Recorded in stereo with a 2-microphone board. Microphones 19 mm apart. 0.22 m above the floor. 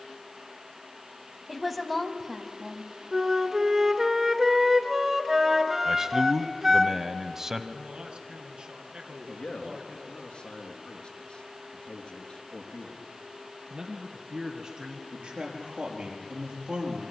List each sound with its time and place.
1.5 s a woman speaking: 5° right (ahead or behind), 1.8 m
3.1 s a flute: 25° right (ahead or behind), 1.8 m
5.8 s a man speaking: 25° right (ahead or behind), 1.0 m
7.7 s a man speaking: 65° right (ahead or behind), 3 m
9.3 s a man speaking: 60° left (ahead or behind), 3 m
13.7 s a man speaking: 40° right (ahead or behind), 1.9 m
15.1 s a man speaking: 70° right (ahead or behind), 5.5 m